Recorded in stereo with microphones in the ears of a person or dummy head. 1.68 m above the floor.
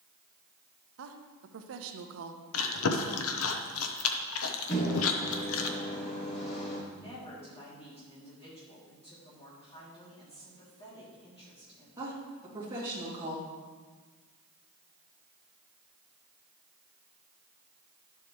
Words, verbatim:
Ah, a professional call. Never did I meet an individual who took a more kindly and sympathetic interest in me. Ah, a professional call.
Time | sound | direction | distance
1.0 | a woman speaking | 70° right (ahead or behind) | 1.0 m
2.5 | chewing | 80° left | 1.0 m
4.7 | a microwave | 35° left (ahead or behind) | 4 m
6.9 | a woman speaking | 25° left (ahead or behind) | 3 m
12.0 | a woman speaking | 25° right (ahead or behind) | 2.5 m